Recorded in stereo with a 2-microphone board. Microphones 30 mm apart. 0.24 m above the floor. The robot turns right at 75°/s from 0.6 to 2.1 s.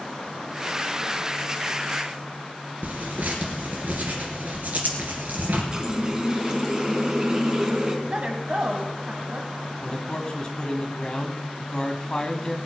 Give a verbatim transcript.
Let her go, Papa. When the corpse was put in the ground, the guard fired their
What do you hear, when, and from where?
2.8 s tearing paper: 70° right (ahead or behind), 2.5 m
5.7 s a running tap: 25° right (ahead or behind), 1.7 m
8.1 s a woman speaking: 40° right (ahead or behind), 1.6 m
9.8 s a man speaking: 35° left (ahead or behind), 1.4 m